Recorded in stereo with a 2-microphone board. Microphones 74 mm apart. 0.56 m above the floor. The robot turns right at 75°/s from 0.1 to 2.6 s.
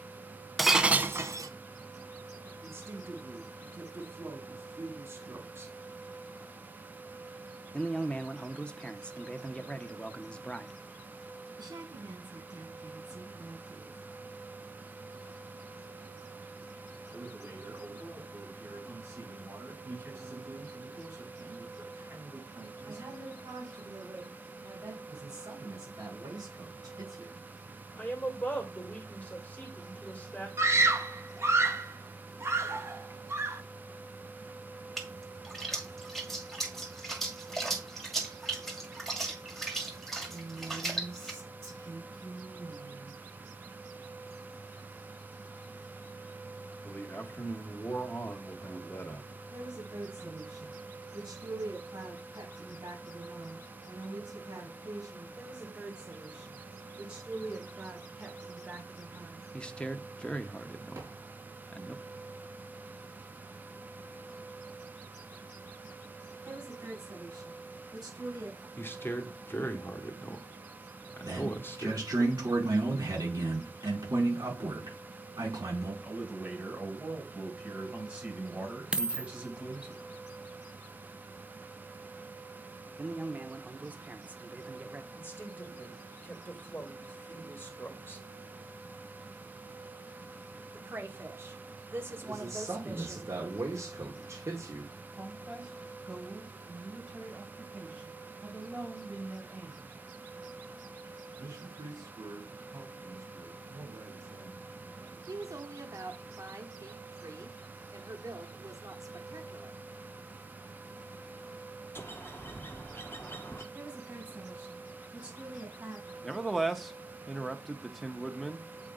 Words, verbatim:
Instinctively, he kept afloat with fleeting strokes. Then the young man went home to his parents and bade them get ready to welcome his bride. The shaggy man sat down again and seemed very pleased. A little later, a walrus will appear on seething water. He catches a glimpse of the closer thing with a kindly countenance. I had no cause to be awake. My bet was the suddenness of that waistcoat which fits you. I am above the weakness of seeking to establish. The afternoon wore on without let up. There was a third solution, which Julia Cloud kept in the back of her mind, and on which he had occasionally. There was a third solution, which Julia Cloud kept in the back of her mind. He stared very hard at Nope. At Nope. There was a third solution, which Julia. He stared very hard at Nope. Then, gesturing toward my own head again and pointing upward, I climbed up. A little later, a whirlpool appeared on the seething water, and he catches a glimpse of it. Then the young man went home to his parents and bade them get ready. Instinctively, kept afloat with feeble strokes. The crayfish. This is one of those fish. This is that waistcoat which hits you. Conquest, gold, and military occupation have alone been their aim. Mission priests were confident with more legs than. He was only about five feet three, and her build was not spectacular. There was a third solution, which Julia Cloud. Nevertheless, interrupted the Tin Woodman,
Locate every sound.
0.6 s breaking glass: straight behind, 0.7 m; by 1.5 s 110° right, 0.7 m
2.6 s a woman speaking: 30° right (ahead or behind), 1.5 m
7.7 s a man speaking: 15° left (ahead or behind), 0.6 m
11.6 s a woman speaking: 70° right (ahead or behind), 5.5 m
17.1 s a man speaking: 35° right (ahead or behind), 4 m
22.9 s a woman speaking: 45° right (ahead or behind), 2.5 m
25.1 s a man speaking: 60° right (ahead or behind), 6.5 m
27.9 s a woman speaking: 20° left (ahead or behind), 2.5 m
30.6 s a scream: 35° right (ahead or behind), 1.3 m
35.0 s a splash: 5° left (ahead or behind), 2 m
40.3 s a woman speaking: 45° right (ahead or behind), 6 m
46.8 s a man speaking: 30° left (ahead or behind), 1.1 m
49.5 s a woman speaking: 65° right (ahead or behind), 4.5 m
55.4 s a woman speaking: 15° right (ahead or behind), 1.9 m
59.5 s a man speaking: 15° left (ahead or behind), 0.7 m
61.0 s a thud: 40° right (ahead or behind), 4 m
66.5 s a woman speaking: 55° right (ahead or behind), 4.5 m
68.8 s a man speaking: 30° left (ahead or behind), 1.2 m
71.2 s a man speaking: 50° right (ahead or behind), 5.5 m
76.0 s a man speaking: 20° right (ahead or behind), 3 m
78.9 s a dropped coin: 10° right (ahead or behind), 0.6 m
83.0 s a man speaking: 20° right (ahead or behind), 1.1 m
85.1 s a woman speaking: 30° left (ahead or behind), 2 m
90.7 s a woman speaking: 30° right (ahead or behind), 1.7 m
92.2 s a man speaking: 35° right (ahead or behind), 1.7 m
95.1 s a woman speaking: 15° right (ahead or behind), 3.5 m
101.4 s a man speaking: 45° right (ahead or behind), 5.5 m
105.3 s a woman speaking: 50° right (ahead or behind), 1.5 m
112.0 s a bird: 35° left (ahead or behind), 0.9 m
113.7 s a woman speaking: 20° right (ahead or behind), 3.5 m
116.2 s a man speaking: 5° left (ahead or behind), 0.6 m